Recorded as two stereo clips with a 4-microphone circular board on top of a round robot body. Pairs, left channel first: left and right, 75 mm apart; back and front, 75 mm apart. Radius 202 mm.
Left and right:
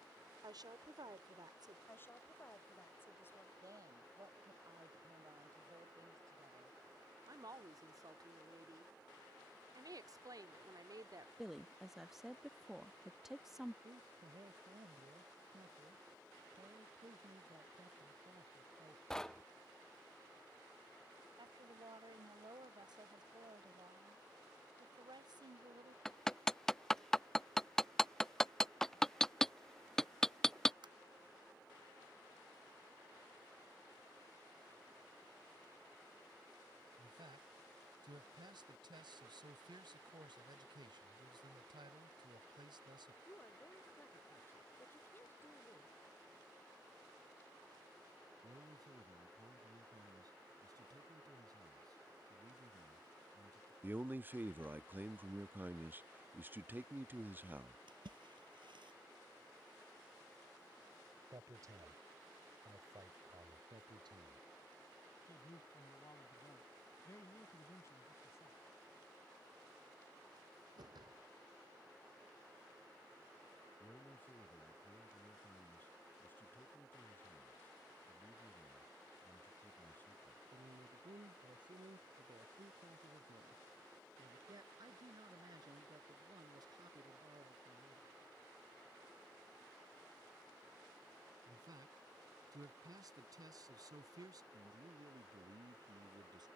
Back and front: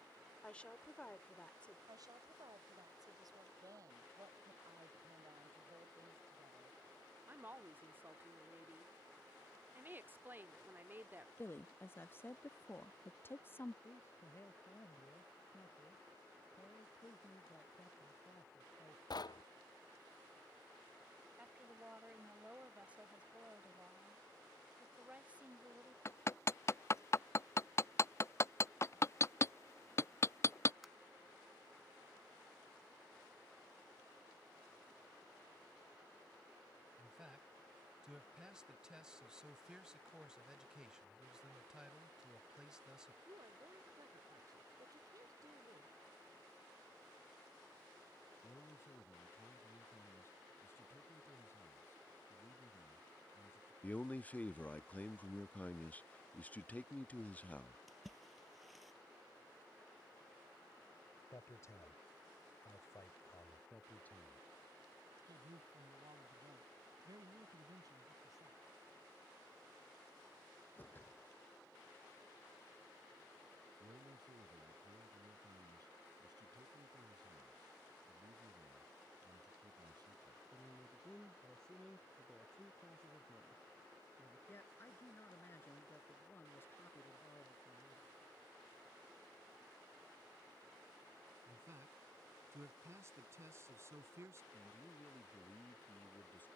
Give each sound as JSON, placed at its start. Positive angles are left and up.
{"t": 0.4, "sound": "a woman speaking", "azimuth_deg": -105}
{"t": 1.9, "sound": "a woman speaking", "azimuth_deg": 30}
{"t": 3.6, "sound": "a woman speaking", "azimuth_deg": -45}
{"t": 7.3, "sound": "a woman speaking", "azimuth_deg": -60}
{"t": 11.4, "sound": "a woman speaking", "azimuth_deg": -170}
{"t": 13.8, "sound": "a man speaking", "azimuth_deg": -120}
{"t": 19.1, "sound": "knocking", "azimuth_deg": 170}
{"t": 21.4, "sound": "a woman speaking", "azimuth_deg": -70}
{"t": 26.1, "sound": "hammering", "azimuth_deg": 170}
{"t": 30.8, "sound": "tapping", "azimuth_deg": -85}
{"t": 37.0, "sound": "a man speaking", "azimuth_deg": -80}
{"t": 43.3, "sound": "a woman speaking", "azimuth_deg": 35}
{"t": 48.4, "sound": "a man speaking", "azimuth_deg": -125}
{"t": 53.8, "sound": "a man speaking", "azimuth_deg": -125}
{"t": 57.9, "sound": "a splash", "azimuth_deg": -90}
{"t": 61.3, "sound": "a man speaking", "azimuth_deg": -130}
{"t": 63.7, "sound": "a man speaking", "azimuth_deg": -110}
{"t": 65.3, "sound": "a man speaking", "azimuth_deg": 35}
{"t": 70.8, "sound": "a whoosh", "azimuth_deg": -115}
{"t": 73.8, "sound": "a man speaking", "azimuth_deg": 25}
{"t": 80.5, "sound": "a man speaking", "azimuth_deg": -100}
{"t": 84.5, "sound": "a man speaking", "azimuth_deg": -120}
{"t": 91.5, "sound": "a man speaking", "azimuth_deg": -55}
{"t": 94.5, "sound": "a man speaking", "azimuth_deg": -115}